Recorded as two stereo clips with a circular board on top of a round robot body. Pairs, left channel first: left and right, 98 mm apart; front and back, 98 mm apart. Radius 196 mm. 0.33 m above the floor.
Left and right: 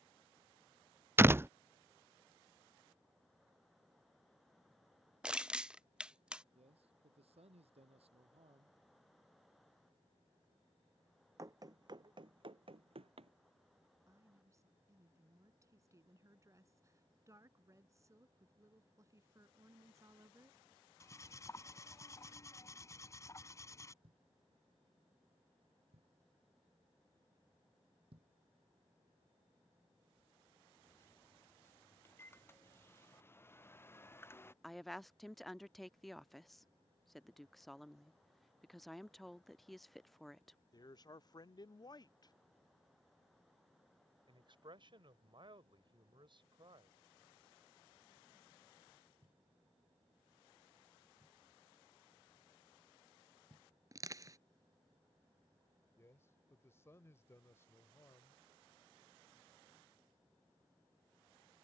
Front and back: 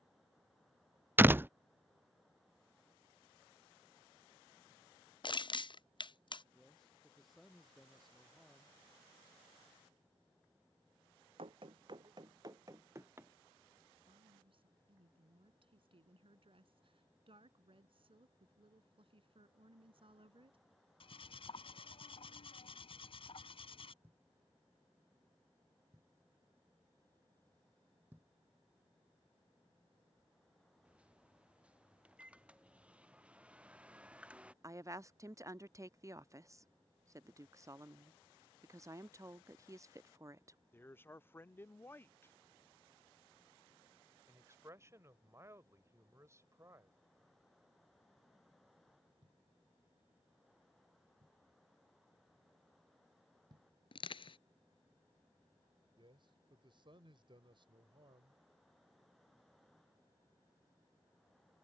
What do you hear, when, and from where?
1.2 s a door slam: 130° right
5.2 s crushing: 10° right
6.5 s a man speaking: 85° right
11.4 s running footsteps: 145° right; by 13.3 s 110° right
14.1 s a woman speaking: 150° right
21.0 s cutlery clinking: 30° left
24.0 s a thud: 110° right
30.9 s a microwave: 120° left
34.6 s a woman speaking: 175° left
40.7 s a man speaking: 65° left
44.3 s a man speaking: 120° right
49.2 s a thud: 135° right
53.9 s crushing: 35° right
56.0 s a man speaking: 150° left